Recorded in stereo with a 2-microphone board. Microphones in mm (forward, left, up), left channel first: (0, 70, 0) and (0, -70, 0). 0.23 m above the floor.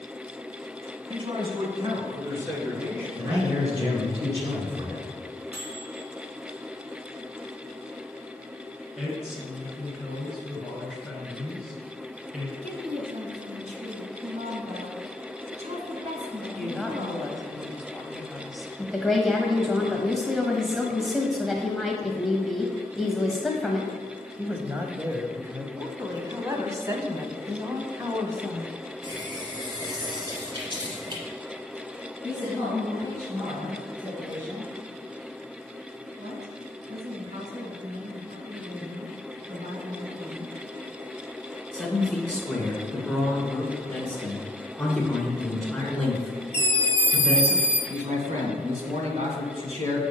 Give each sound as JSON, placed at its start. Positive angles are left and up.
{"t": 1.1, "sound": "a man speaking", "side_deg": -40, "distance_m": 1.8}
{"t": 3.2, "sound": "a man speaking", "side_deg": -40, "distance_m": 3.0}
{"t": 5.5, "sound": "a microwave", "side_deg": -10, "distance_m": 2.5}
{"t": 9.0, "sound": "a woman speaking", "side_deg": -5, "distance_m": 3.0}
{"t": 12.6, "sound": "a woman speaking", "side_deg": -55, "distance_m": 1.9}
{"t": 16.6, "sound": "a woman speaking", "side_deg": 0, "distance_m": 1.0}
{"t": 18.8, "sound": "a woman speaking", "side_deg": 0, "distance_m": 1.0}
{"t": 24.4, "sound": "a man speaking", "side_deg": -15, "distance_m": 1.0}
{"t": 25.8, "sound": "a woman speaking", "side_deg": -20, "distance_m": 1.2}
{"t": 29.0, "sound": "a running tap", "side_deg": -35, "distance_m": 2.0}
{"t": 32.2, "sound": "a woman speaking", "side_deg": -25, "distance_m": 3.0}
{"t": 36.2, "sound": "a woman speaking", "side_deg": -60, "distance_m": 1.9}
{"t": 41.7, "sound": "a man speaking", "side_deg": 10, "distance_m": 2.0}
{"t": 46.5, "sound": "a scream", "side_deg": -40, "distance_m": 1.3}
{"t": 47.9, "sound": "a man speaking", "side_deg": -50, "distance_m": 1.8}